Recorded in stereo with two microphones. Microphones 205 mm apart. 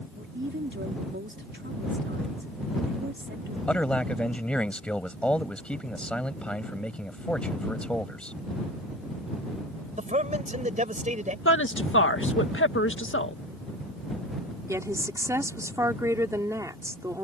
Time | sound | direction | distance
0.2 | a woman speaking | 65° right (ahead or behind) | ?
3.7 | a man speaking | 5° left (ahead or behind) | ?
10.0 | a man speaking | 35° right (ahead or behind) | ?
11.4 | a woman speaking | 75° left (ahead or behind) | ?
14.7 | a woman speaking | 15° right (ahead or behind) | ?